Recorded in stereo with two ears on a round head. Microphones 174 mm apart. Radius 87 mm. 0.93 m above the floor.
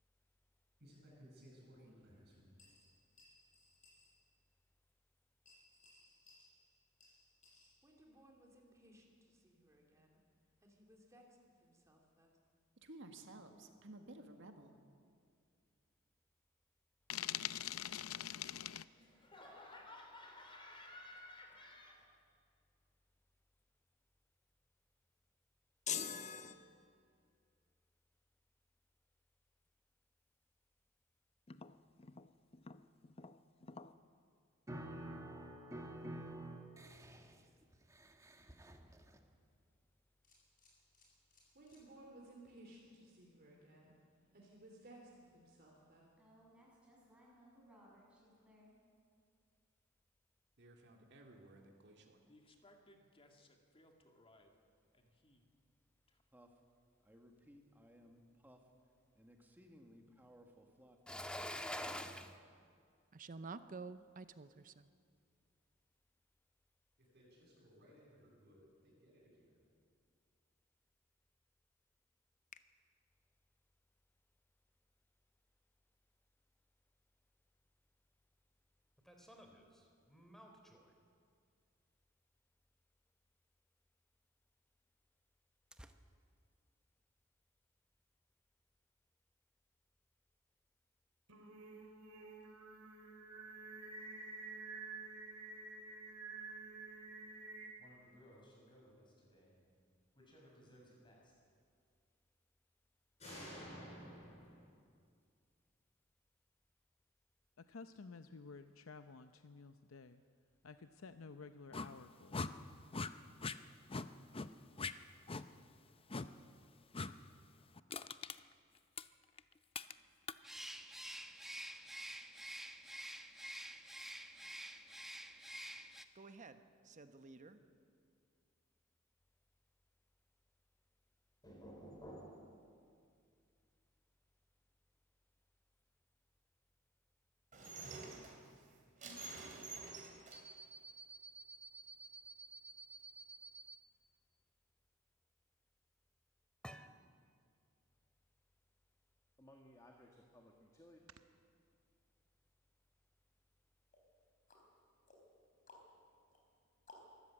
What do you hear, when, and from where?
0.8 s a man speaking: 50° right (ahead or behind), 9.5 m
2.6 s a dropped coin: 35° left (ahead or behind), 8.5 m
7.8 s a woman speaking: 15° right (ahead or behind), 3 m
12.8 s a woman speaking: 65° right (ahead or behind), 1.8 m
17.1 s frying: 75° left (ahead or behind), 0.5 m
18.9 s laughter: 25° left (ahead or behind), 4 m
25.9 s a chime: 35° left (ahead or behind), 0.9 m
31.5 s tapping: 30° left (ahead or behind), 0.6 m
34.7 s a piano: 15° right (ahead or behind), 2 m
36.8 s whispering: 15° right (ahead or behind), 1.8 m
40.2 s a camera shutter: 40° left (ahead or behind), 8.5 m
41.5 s a woman speaking: 50° right (ahead or behind), 3 m
46.2 s a woman speaking: 5° right (ahead or behind), 7 m
50.6 s a man speaking: 55° right (ahead or behind), 2 m
52.3 s a man speaking: 25° left (ahead or behind), 2.5 m
56.3 s a man speaking: 10° right (ahead or behind), 1.8 m
61.1 s a sliding door: 5° left (ahead or behind), 0.9 m
63.1 s a woman speaking: 40° right (ahead or behind), 0.7 m
67.0 s a man speaking: 50° right (ahead or behind), 9 m
72.5 s a finger snap: 40° left (ahead or behind), 0.7 m
79.0 s a man speaking: centre (ahead or behind), 3 m
85.7 s tearing paper: 5° right (ahead or behind), 0.8 m
91.3 s singing: 85° right, 3.5 m
97.8 s a man speaking: 25° left (ahead or behind), 6.5 m
103.2 s a door slam: 30° left (ahead or behind), 9.5 m
107.6 s a woman speaking: 70° left (ahead or behind), 0.6 m
111.7 s a whoosh: 25° left (ahead or behind), 0.6 m
117.9 s crushing: 25° left (ahead or behind), 0.5 m
120.4 s a bird: centre (ahead or behind), 0.9 m
126.2 s a man speaking: 35° right (ahead or behind), 1.1 m
131.4 s knocking: 20° left (ahead or behind), 3.5 m
137.5 s dishes clattering: 40° right (ahead or behind), 3.5 m
140.3 s an alarm clock: 10° right (ahead or behind), 1.4 m
146.6 s a thud: 5° left (ahead or behind), 0.9 m
149.4 s a man speaking: 15° left (ahead or behind), 1.6 m
151.1 s snoring: 75° right (ahead or behind), 1.0 m
153.9 s ticking: 40° left (ahead or behind), 4 m